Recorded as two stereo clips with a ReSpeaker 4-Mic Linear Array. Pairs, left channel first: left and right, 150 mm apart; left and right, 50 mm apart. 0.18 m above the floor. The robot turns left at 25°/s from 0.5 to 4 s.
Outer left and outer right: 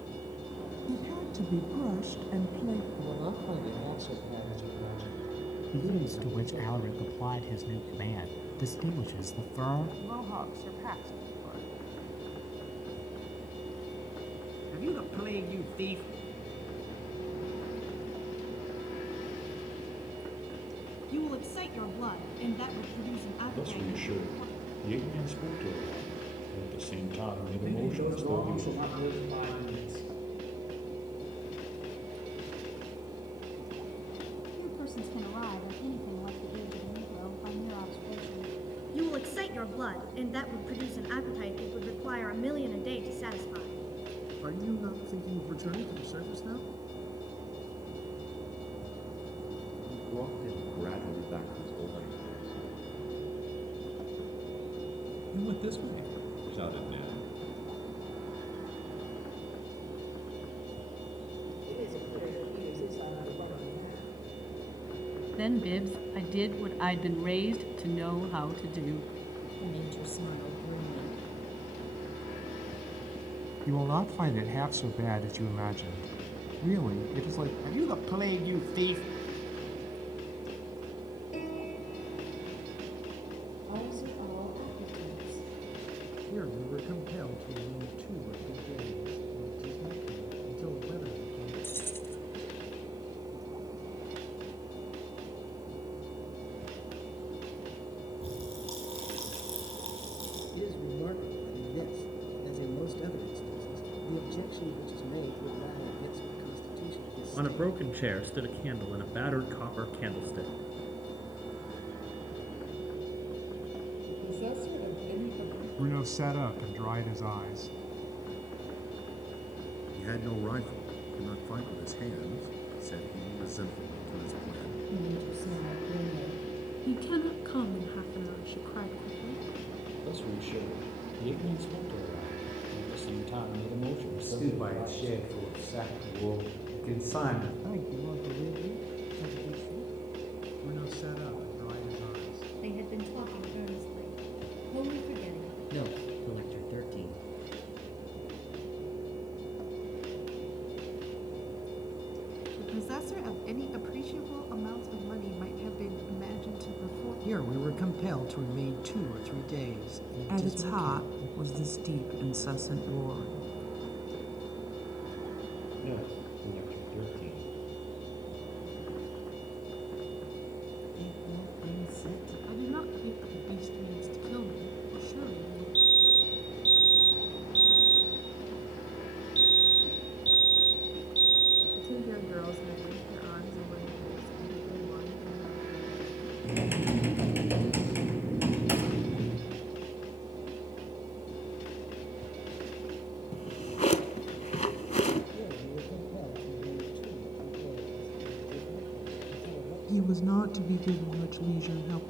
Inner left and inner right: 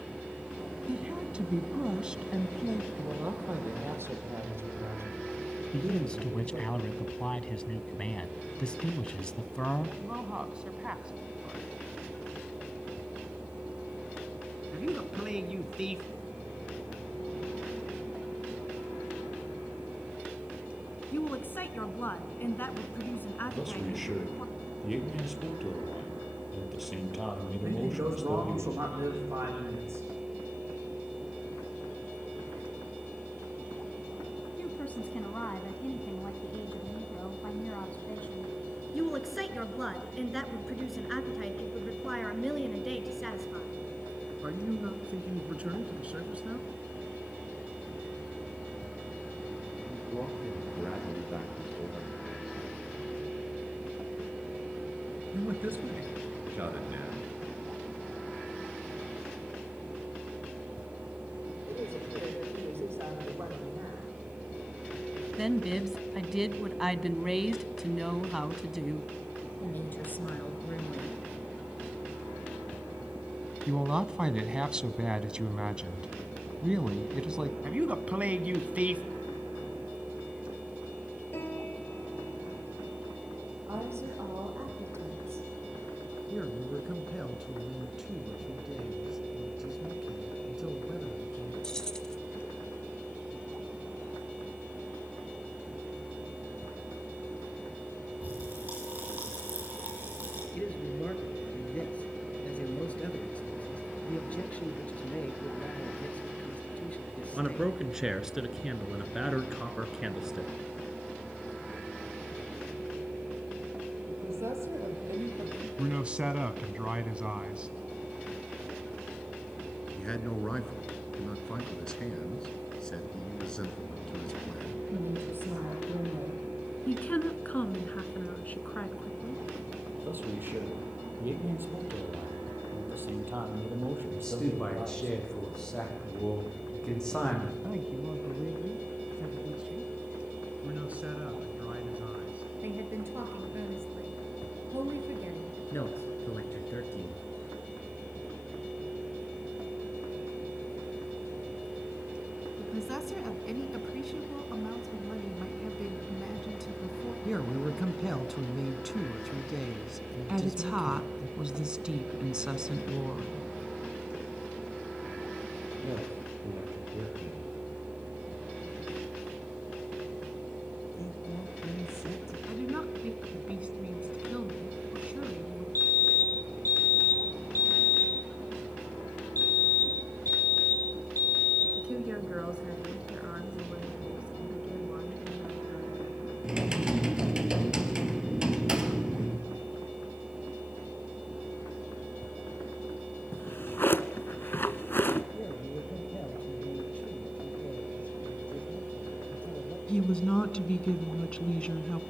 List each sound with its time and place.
0.9 s a woman speaking: 30° right (ahead or behind), 1.1 m; by 2.9 s 10° right (ahead or behind), 1.1 m
3.0 s a man speaking: 35° right (ahead or behind), 6.5 m; by 6.7 s 60° right (ahead or behind), 6.5 m
5.7 s a man speaking: 20° left (ahead or behind), 1.1 m
10.0 s a woman speaking: 20° right (ahead or behind), 1.5 m
14.7 s a man speaking: 15° right (ahead or behind), 1.5 m
21.1 s a woman speaking: 45° left (ahead or behind), 1.6 m
23.4 s a man speaking: 5° right (ahead or behind), 4.5 m
27.6 s a man speaking: 70° right (ahead or behind), 10 m
34.6 s a woman speaking: 35° left (ahead or behind), 1.2 m
38.9 s a woman speaking: centre (ahead or behind), 2.5 m
44.4 s a man speaking: 25° right (ahead or behind), 2.5 m
49.9 s a man speaking: 10° right (ahead or behind), 3 m
55.3 s a man speaking: 45° right (ahead or behind), 3 m
61.7 s a woman speaking: 60° right (ahead or behind), 7.5 m
65.4 s a woman speaking: 10° right (ahead or behind), 1.1 m
69.6 s a woman speaking: 45° left (ahead or behind), 2.5 m
73.7 s a man speaking: 20° right (ahead or behind), 1.1 m
77.6 s a man speaking: 30° right (ahead or behind), 1.1 m
81.3 s a piano: 60° left (ahead or behind), 3.5 m
83.7 s a woman speaking: 70° right (ahead or behind), 7 m
86.3 s a man speaking: 10° right (ahead or behind), 1.9 m
91.6 s keys jangling: 15° left (ahead or behind), 1.1 m
98.2 s a pop: 45° right (ahead or behind), 8 m
100.5 s a man speaking: 30° left (ahead or behind), 3.5 m
107.3 s a man speaking: 15° right (ahead or behind), 2.0 m
114.1 s a woman speaking: 75° right (ahead or behind), 6 m
115.8 s a man speaking: 25° right (ahead or behind), 1.1 m
120.0 s a man speaking: 20° left (ahead or behind), 2.5 m
124.9 s a woman speaking: 50° right (ahead or behind), 6 m
126.9 s a woman speaking: 35° left (ahead or behind), 1.8 m
129.9 s a man speaking: 50° right (ahead or behind), 5 m
134.1 s a man speaking: 15° left (ahead or behind), 8 m
137.6 s a man speaking: 20° right (ahead or behind), 1.1 m
140.6 s a man speaking: 35° right (ahead or behind), 2.5 m
142.6 s a woman speaking: 55° right (ahead or behind), 3 m
145.7 s a man speaking: 60° left (ahead or behind), 2 m
152.6 s a woman speaking: 5° right (ahead or behind), 1.9 m
157.2 s a man speaking: centre (ahead or behind), 1.4 m
160.3 s a woman speaking: 20° right (ahead or behind), 1.6 m
165.8 s a man speaking: 70° right (ahead or behind), 4.5 m
170.9 s a woman speaking: 75° left (ahead or behind), 4.5 m
172.5 s a woman speaking: 30° right (ahead or behind), 1.9 m
175.8 s a fire alarm: 55° left (ahead or behind), 3.5 m
181.8 s a woman speaking: 25° right (ahead or behind), 2.5 m
186.4 s typing on a keyboard: 15° right (ahead or behind), 2 m
193.3 s a drawer: 50° left (ahead or behind), 1.0 m
195.3 s a man speaking: 35° left (ahead or behind), 4.5 m
199.9 s a woman speaking: 25° left (ahead or behind), 1.5 m